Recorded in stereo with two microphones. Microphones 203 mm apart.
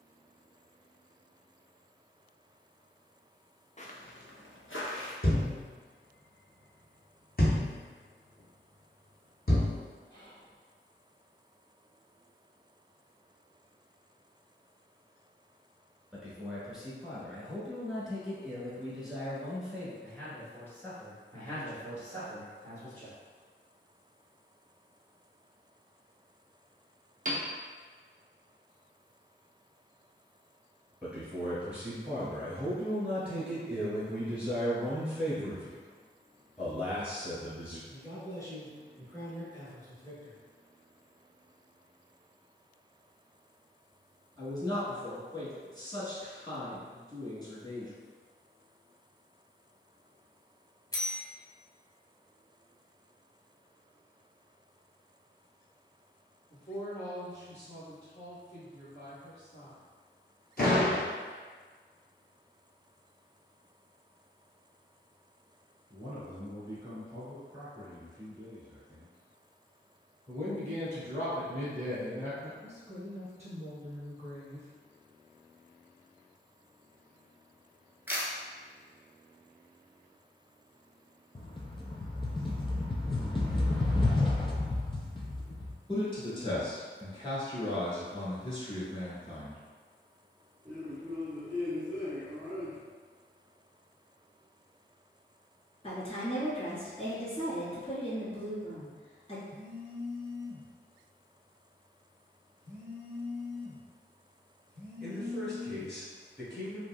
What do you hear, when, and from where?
3.8 s footsteps: 35° left (ahead or behind), 0.5 m; by 5.1 s 85° left, 1.5 m
5.2 s a thud: 50° left (ahead or behind), 0.9 m
10.1 s whispering: 25° left (ahead or behind), 1.8 m
16.1 s a man speaking: 5° right (ahead or behind), 1.1 m
20.0 s a man speaking: 10° left (ahead or behind), 1.2 m
21.3 s a man speaking: 15° left (ahead or behind), 1.5 m
27.2 s a piano: 40° right (ahead or behind), 0.5 m
31.0 s a man speaking: 5° right (ahead or behind), 1.4 m
37.9 s a man speaking: 15° left (ahead or behind), 1.1 m
44.4 s a man speaking: 20° left (ahead or behind), 1.1 m
50.9 s a bell: 20° left (ahead or behind), 0.6 m
56.5 s a woman speaking: 35° left (ahead or behind), 1.9 m
60.6 s a door slam: 50° left (ahead or behind), 1.4 m
65.9 s a man speaking: 20° right (ahead or behind), 1.5 m
70.3 s a man speaking: 15° left (ahead or behind), 1.3 m
72.4 s a woman speaking: 15° right (ahead or behind), 1.6 m
78.1 s a camera shutter: 10° right (ahead or behind), 0.7 m
81.3 s a rattle: 25° left (ahead or behind), 0.5 m
85.9 s a man speaking: 25° left (ahead or behind), 1.3 m
90.7 s a man speaking: 10° right (ahead or behind), 1.1 m
95.8 s a woman speaking: 30° left (ahead or behind), 1.5 m
99.5 s a phone buzzing: 35° left (ahead or behind), 1.6 m
105.0 s a man speaking: centre (ahead or behind), 1.4 m